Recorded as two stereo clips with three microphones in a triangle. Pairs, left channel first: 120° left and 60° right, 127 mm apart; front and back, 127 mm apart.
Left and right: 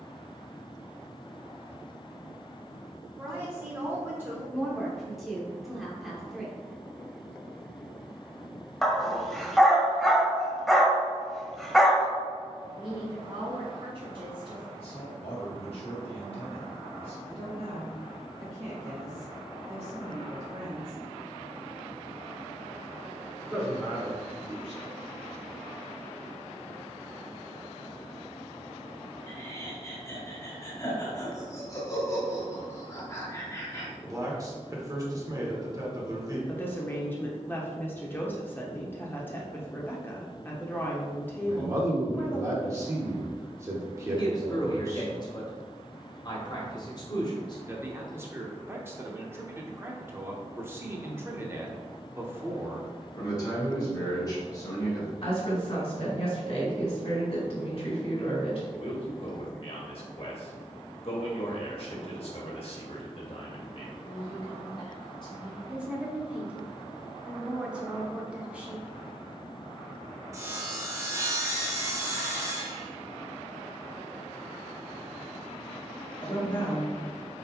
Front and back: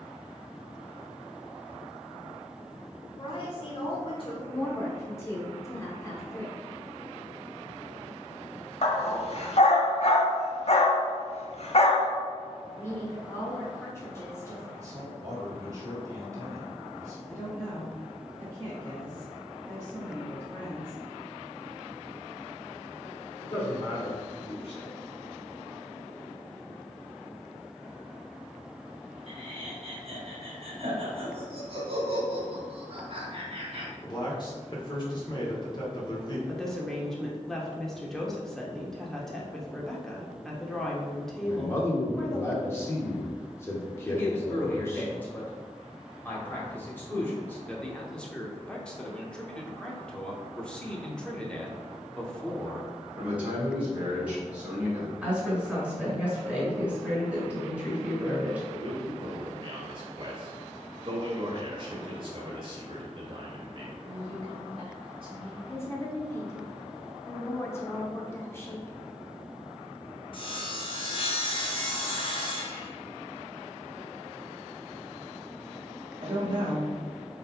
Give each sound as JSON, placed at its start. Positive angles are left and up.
{"t": 3.2, "sound": "a woman speaking", "azimuth_deg": 5, "distance_m": 0.9}
{"t": 4.5, "sound": "a woman speaking", "azimuth_deg": 30, "distance_m": 0.9}
{"t": 8.8, "sound": "a dog barking", "azimuth_deg": 30, "distance_m": 0.7}
{"t": 12.7, "sound": "a woman speaking", "azimuth_deg": -60, "distance_m": 1.4}
{"t": 14.8, "sound": "a man speaking", "azimuth_deg": 120, "distance_m": 1.4}
{"t": 17.3, "sound": "a woman speaking", "azimuth_deg": -65, "distance_m": 1.3}
{"t": 23.4, "sound": "a man speaking", "azimuth_deg": 0, "distance_m": 1.9}
{"t": 29.3, "sound": "laughter", "azimuth_deg": 175, "distance_m": 1.7}
{"t": 34.0, "sound": "a man speaking", "azimuth_deg": -20, "distance_m": 1.3}
{"t": 36.5, "sound": "a woman speaking", "azimuth_deg": 80, "distance_m": 0.9}
{"t": 41.5, "sound": "a man speaking", "azimuth_deg": -40, "distance_m": 0.8}
{"t": 44.0, "sound": "a man speaking", "azimuth_deg": 70, "distance_m": 1.5}
{"t": 47.7, "sound": "a man speaking", "azimuth_deg": -70, "distance_m": 0.7}
{"t": 53.2, "sound": "a man speaking", "azimuth_deg": 115, "distance_m": 1.3}
{"t": 55.2, "sound": "a woman speaking", "azimuth_deg": 100, "distance_m": 1.9}
{"t": 58.8, "sound": "a man speaking", "azimuth_deg": 140, "distance_m": 1.4}
{"t": 64.0, "sound": "a woman speaking", "azimuth_deg": 160, "distance_m": 1.9}
{"t": 65.7, "sound": "a woman speaking", "azimuth_deg": 0, "distance_m": 0.7}
{"t": 70.3, "sound": "sawing", "azimuth_deg": -5, "distance_m": 0.9}
{"t": 76.2, "sound": "a woman speaking", "azimuth_deg": 145, "distance_m": 1.4}